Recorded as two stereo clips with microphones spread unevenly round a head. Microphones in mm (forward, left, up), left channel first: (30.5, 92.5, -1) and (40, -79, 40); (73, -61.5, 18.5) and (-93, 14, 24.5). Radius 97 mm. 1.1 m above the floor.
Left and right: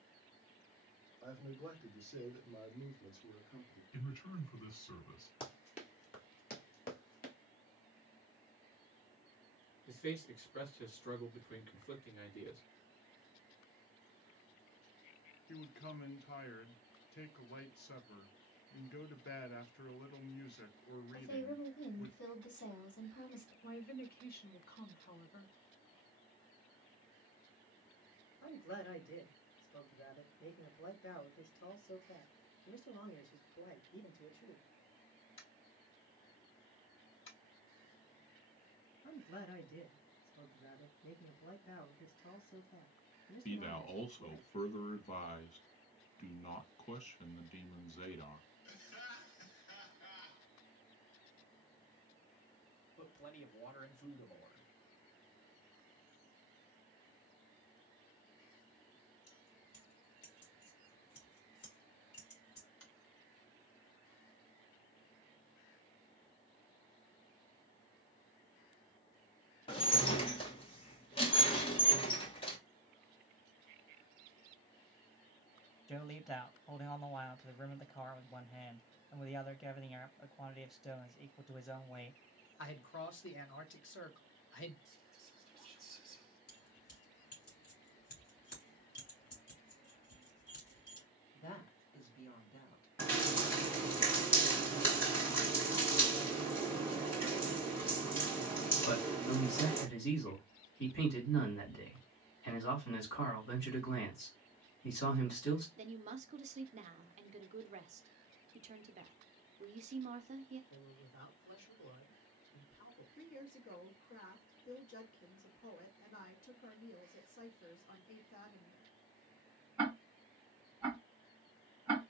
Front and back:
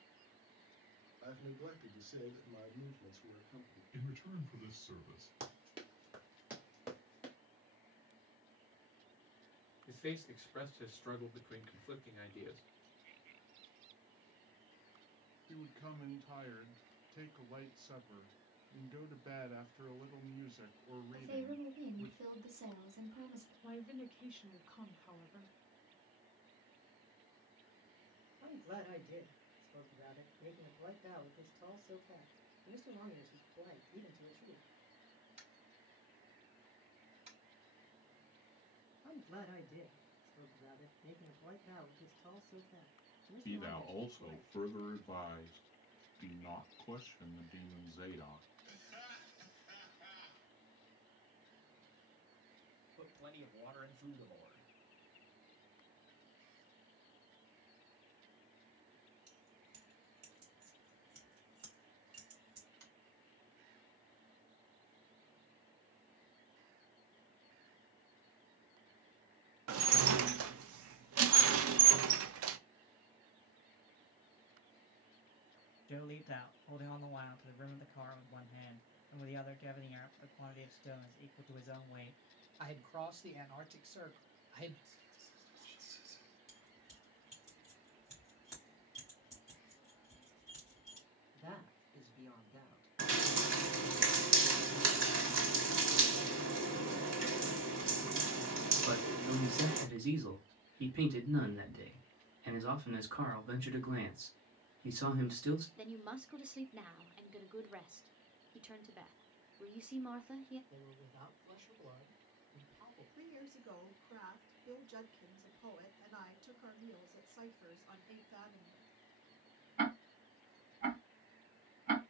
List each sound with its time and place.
1.2 s a man speaking: 165° left, 1.7 m; by 3.8 s 110° left, 2 m
3.9 s a man speaking: 100° left, 3.5 m
5.4 s running footsteps: 160° left, 1.2 m; by 7.3 s 60° left, 1.5 m
9.9 s a man speaking: 70° left, 2.5 m
15.5 s a man speaking: 85° left, 0.9 m
21.1 s a woman speaking: 110° left, 2.5 m
23.6 s a woman speaking: 70° left, 1.0 m
28.4 s a man speaking: 90° left, 2 m
35.4 s tapping: 95° left, 3 m
39.0 s a man speaking: 65° left, 1.7 m
43.5 s a man speaking: 45° left, 1.1 m
48.6 s laughter: 85° left, 3 m
53.0 s a man speaking: 130° left, 1.0 m
59.3 s keys jangling: 135° left, 1.9 m
62.8 s a finger snap: 115° left, 1.8 m
69.7 s dishes clattering: 160° left, 0.6 m
75.9 s a man speaking: 20° left, 0.6 m
82.6 s a man speaking: 90° left, 1.0 m
84.8 s whispering: 175° left, 1.6 m
86.5 s keys jangling: 65° left, 3 m
91.3 s a woman speaking: 75° left, 1.5 m
93.0 s dripping: 170° left, 1.5 m
98.8 s a man speaking: 115° left, 2.5 m
105.8 s a woman speaking: 125° right, 0.6 m
110.7 s a man speaking: 85° left, 3 m
113.2 s a woman speaking: 145° left, 1.2 m
119.8 s ticking: 170° right, 1.3 m